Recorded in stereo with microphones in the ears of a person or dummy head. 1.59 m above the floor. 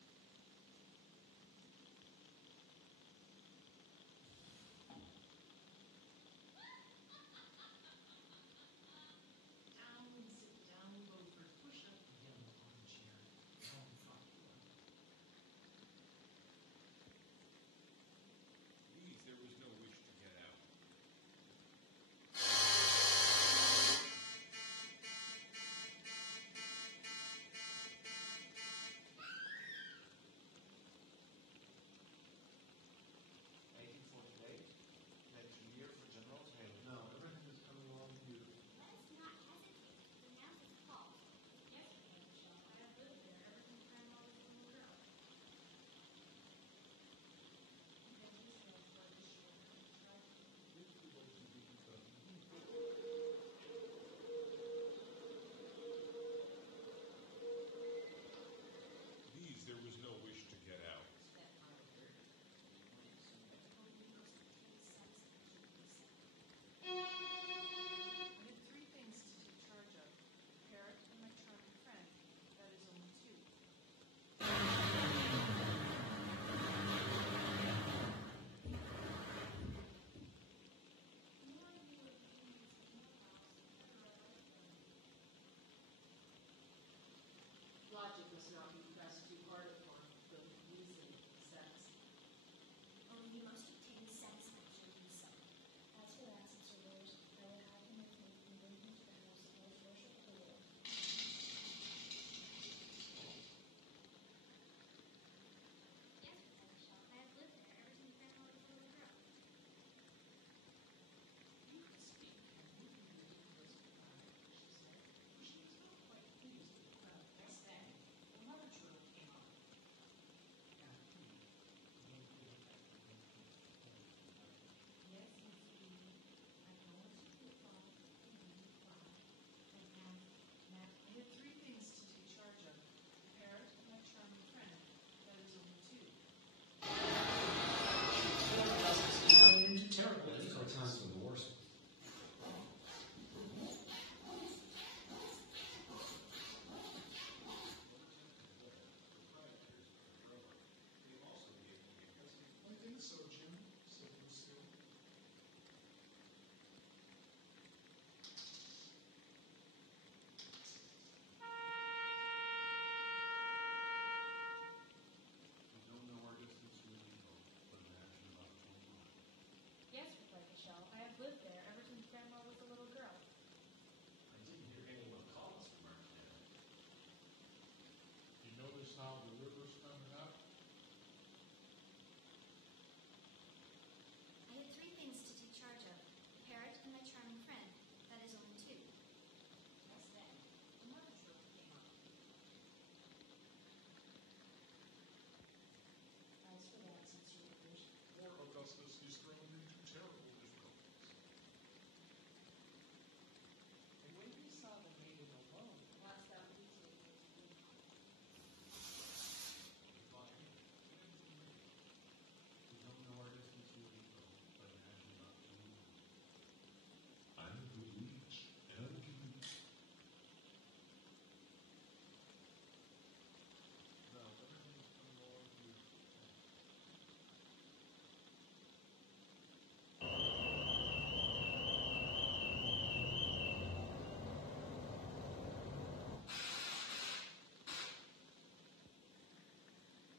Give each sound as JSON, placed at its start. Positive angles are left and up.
{"t": 4.2, "sound": "a drawer", "side_deg": 15, "distance_m": 1.1}
{"t": 6.5, "sound": "a giggle", "side_deg": 20, "distance_m": 0.7}
{"t": 9.5, "sound": "a woman speaking", "side_deg": -85, "distance_m": 2.5}
{"t": 13.6, "sound": "keys jangling", "side_deg": -80, "distance_m": 2.0}
{"t": 18.9, "sound": "a man speaking", "side_deg": -50, "distance_m": 0.5}
{"t": 22.3, "sound": "a drill", "side_deg": 25, "distance_m": 1.1}
{"t": 24.0, "sound": "an alarm clock", "side_deg": -15, "distance_m": 0.8}
{"t": 29.2, "sound": "a baby crying", "side_deg": -45, "distance_m": 2.0}
{"t": 33.7, "sound": "a man speaking", "side_deg": -15, "distance_m": 0.9}
{"t": 36.8, "sound": "a man speaking", "side_deg": -25, "distance_m": 1.0}
{"t": 38.7, "sound": "a woman speaking", "side_deg": -25, "distance_m": 0.8}
{"t": 41.7, "sound": "a woman speaking", "side_deg": -60, "distance_m": 1.8}
{"t": 48.1, "sound": "a woman speaking", "side_deg": -50, "distance_m": 2.0}
{"t": 50.7, "sound": "a man speaking", "side_deg": -5, "distance_m": 1.0}
{"t": 52.5, "sound": "a bird", "side_deg": -35, "distance_m": 2.0}
{"t": 59.3, "sound": "a man speaking", "side_deg": 45, "distance_m": 0.5}
{"t": 61.2, "sound": "a man speaking", "side_deg": -75, "distance_m": 0.7}
{"t": 63.8, "sound": "a woman speaking", "side_deg": -85, "distance_m": 1.5}
{"t": 66.8, "sound": "a violin", "side_deg": 10, "distance_m": 0.7}
{"t": 68.4, "sound": "a woman speaking", "side_deg": -10, "distance_m": 0.6}
{"t": 74.4, "sound": "a drill", "side_deg": -45, "distance_m": 2.5}
{"t": 81.4, "sound": "a woman speaking", "side_deg": -60, "distance_m": 1.7}
{"t": 87.9, "sound": "a woman speaking", "side_deg": -80, "distance_m": 1.9}
{"t": 93.1, "sound": "a woman speaking", "side_deg": -45, "distance_m": 1.1}
{"t": 95.9, "sound": "a woman speaking", "side_deg": 5, "distance_m": 1.1}
{"t": 100.8, "sound": "frying", "side_deg": 20, "distance_m": 1.2}
{"t": 106.2, "sound": "a woman speaking", "side_deg": 45, "distance_m": 0.9}
{"t": 111.7, "sound": "a woman speaking", "side_deg": -75, "distance_m": 1.4}
{"t": 117.3, "sound": "a woman speaking", "side_deg": -25, "distance_m": 1.9}
{"t": 120.8, "sound": "a man speaking", "side_deg": 5, "distance_m": 1.4}
{"t": 125.0, "sound": "a woman speaking", "side_deg": -5, "distance_m": 1.3}
{"t": 131.0, "sound": "a woman speaking", "side_deg": -35, "distance_m": 1.1}
{"t": 136.8, "sound": "an alarm", "side_deg": 5, "distance_m": 0.8}
{"t": 138.5, "sound": "a man speaking", "side_deg": -70, "distance_m": 1.5}
{"t": 140.2, "sound": "a man speaking", "side_deg": -15, "distance_m": 1.5}
{"t": 141.6, "sound": "a zipper", "side_deg": -20, "distance_m": 1.0}
{"t": 147.8, "sound": "a man speaking", "side_deg": -50, "distance_m": 2.5}
{"t": 152.6, "sound": "a woman speaking", "side_deg": -55, "distance_m": 1.9}
{"t": 158.2, "sound": "a dropped coin", "side_deg": -60, "distance_m": 2.5}
{"t": 161.4, "sound": "a trumpet", "side_deg": 0, "distance_m": 0.8}
{"t": 165.7, "sound": "a man speaking", "side_deg": -25, "distance_m": 0.6}
{"t": 169.9, "sound": "a woman speaking", "side_deg": -20, "distance_m": 0.8}
{"t": 174.3, "sound": "a man speaking", "side_deg": -60, "distance_m": 1.6}
{"t": 178.4, "sound": "a man speaking", "side_deg": -15, "distance_m": 0.9}
{"t": 184.5, "sound": "a woman speaking", "side_deg": -50, "distance_m": 0.7}
{"t": 189.9, "sound": "a woman speaking", "side_deg": -45, "distance_m": 0.6}
{"t": 196.4, "sound": "a woman speaking", "side_deg": -15, "distance_m": 1.3}
{"t": 198.1, "sound": "a man speaking", "side_deg": -70, "distance_m": 0.9}
{"t": 204.0, "sound": "a woman speaking", "side_deg": -25, "distance_m": 0.7}
{"t": 205.9, "sound": "a woman speaking", "side_deg": -45, "distance_m": 2.5}
{"t": 208.3, "sound": "crumpling", "side_deg": -75, "distance_m": 0.7}
{"t": 209.8, "sound": "a man speaking", "side_deg": -65, "distance_m": 1.4}
{"t": 212.7, "sound": "a man speaking", "side_deg": -25, "distance_m": 0.9}
{"t": 217.4, "sound": "a man speaking", "side_deg": 35, "distance_m": 0.9}
{"t": 219.4, "sound": "a camera shutter", "side_deg": -30, "distance_m": 0.8}
{"t": 224.0, "sound": "a man speaking", "side_deg": 20, "distance_m": 0.8}
{"t": 230.0, "sound": "an alarm", "side_deg": 30, "distance_m": 0.5}
{"t": 236.3, "sound": "a gunshot", "side_deg": 40, "distance_m": 1.0}